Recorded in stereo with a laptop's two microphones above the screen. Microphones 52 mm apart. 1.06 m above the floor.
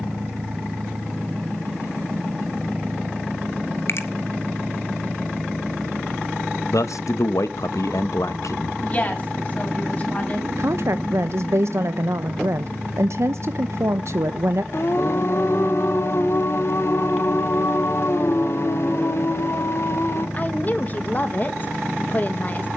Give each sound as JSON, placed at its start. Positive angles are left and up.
{"t": 3.9, "sound": "a finger snap", "side_deg": 55, "distance_m": 1.9}
{"t": 6.7, "sound": "a man speaking", "side_deg": 80, "distance_m": 1.0}
{"t": 8.8, "sound": "a woman speaking", "side_deg": 30, "distance_m": 7.0}
{"t": 10.6, "sound": "a woman speaking", "side_deg": -60, "distance_m": 0.6}
{"t": 14.7, "sound": "singing", "side_deg": 55, "distance_m": 1.1}
{"t": 20.4, "sound": "a woman speaking", "side_deg": 35, "distance_m": 1.2}